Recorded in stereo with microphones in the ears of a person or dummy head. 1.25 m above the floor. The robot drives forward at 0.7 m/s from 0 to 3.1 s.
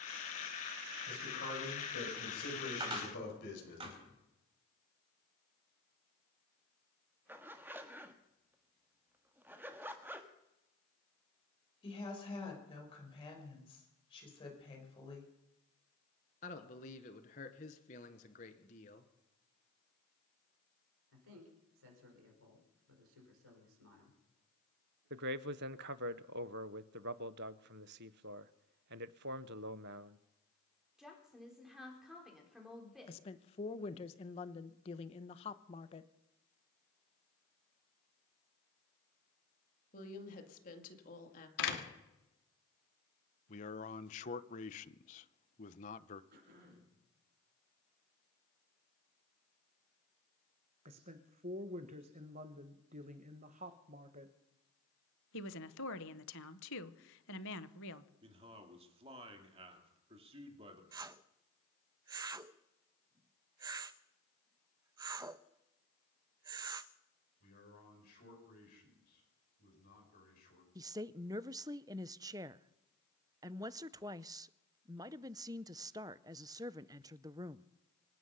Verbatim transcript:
Mister Carney, there are considerations above business. He has had no companions, she said painfully. I don't believe it would hurt his feelings a great deal. I think, said Sir Leopold, with a supercilious smile. The grave was then covered over with the rubble dug from the seafloor, and it formed a low mound. Jackson isn't half copying it from old Biff. I spent four winters in London dealing in the hop market. William had spent it all acting. We are on short rations, with not very... I spent four winters in London dealing in the hop market. He was an authority in the town, too, and a man of real... Minha was flying aft, pursued by the... We are on short rations, with not very short... He sate nervously in his chair, and once or twice might have been seen to start as a servant entered the room.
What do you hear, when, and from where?
1.1 s a man speaking: 50° left (ahead or behind), 6.5 m; by 3.8 s 60° left (ahead or behind), 5.5 m
2.8 s a cupboard door: 25° right (ahead or behind), 4.5 m; by 4.0 s 30° right (ahead or behind), 4 m
7.3 s a zipper: 15° right (ahead or behind), 1.3 m
11.8 s a woman speaking: 30° left (ahead or behind), 5 m
16.4 s a man speaking: 40° left (ahead or behind), 1.0 m
21.1 s a man speaking: 75° right (ahead or behind), 5 m
25.1 s a man speaking: 55° right (ahead or behind), 0.5 m
31.0 s a woman speaking: centre (ahead or behind), 4 m
33.1 s a woman speaking: 35° left (ahead or behind), 0.7 m
39.9 s a woman speaking: 45° left (ahead or behind), 2 m
41.6 s a door slam: 75° left (ahead or behind), 2.0 m
43.5 s a man speaking: 40° left (ahead or behind), 0.6 m
46.3 s throat clearing: 60° right (ahead or behind), 6.5 m
50.9 s a woman speaking: 35° right (ahead or behind), 1.3 m
55.3 s a woman speaking: 65° left (ahead or behind), 0.8 m
58.2 s a man speaking: 35° right (ahead or behind), 2.5 m
60.9 s a whoosh: 20° right (ahead or behind), 0.6 m
67.4 s a man speaking: 55° left (ahead or behind), 5.5 m
70.8 s a woman speaking: 20° right (ahead or behind), 0.5 m